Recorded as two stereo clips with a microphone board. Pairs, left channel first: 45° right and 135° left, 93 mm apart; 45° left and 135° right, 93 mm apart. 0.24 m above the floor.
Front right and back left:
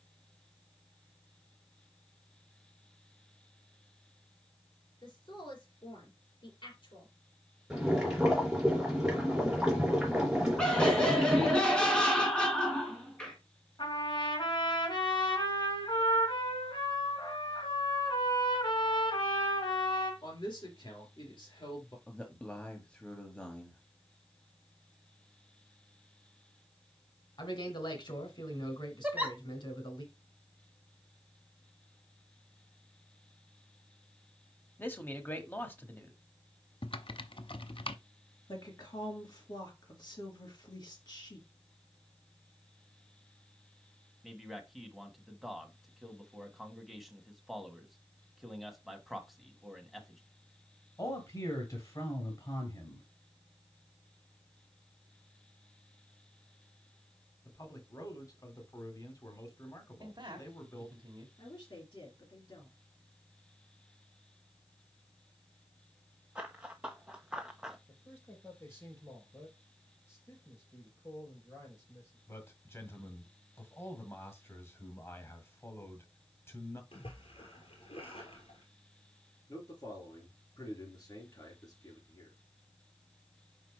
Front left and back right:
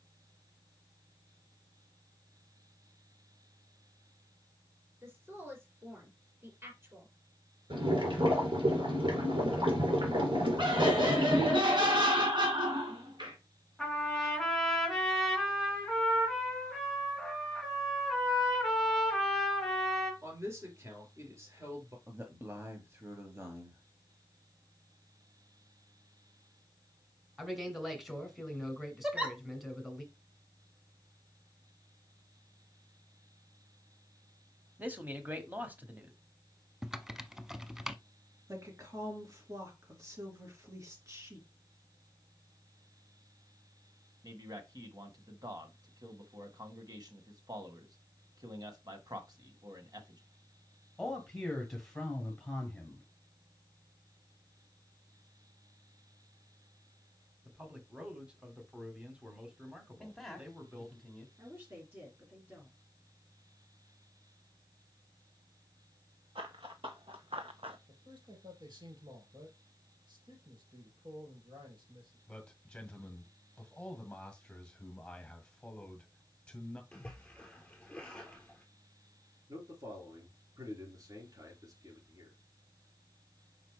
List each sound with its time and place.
5.0 s a woman speaking: 70° right, 3.5 m
7.7 s boiling: 145° right, 3.5 m
10.6 s laughter: 125° right, 2.5 m
13.8 s a trumpet: 45° right, 3 m
20.2 s a man speaking: 75° right, 3.5 m
22.1 s a man speaking: 110° right, 1.1 m
27.4 s a man speaking: 45° right, 2 m
29.0 s a giggle: 175° left, 1.2 m
34.8 s a man speaking: 90° right, 1.1 m
36.8 s typing on a keyboard: 50° right, 0.6 m
38.5 s a woman speaking: 85° right, 3 m
44.2 s a man speaking: 135° right, 1.4 m
51.0 s a man speaking: 40° right, 1.8 m
57.5 s a man speaking: 65° right, 1.8 m
60.0 s a man speaking: 130° left, 1.3 m
61.4 s a woman speaking: 70° right, 2.5 m
66.3 s running footsteps: 145° right, 1.9 m; by 67.8 s 140° right, 0.8 m
67.9 s a man speaking: 110° right, 4.5 m
72.3 s a man speaking: 25° right, 1.7 m
76.9 s a splash: 35° right, 3 m
79.5 s a man speaking: 90° right, 4 m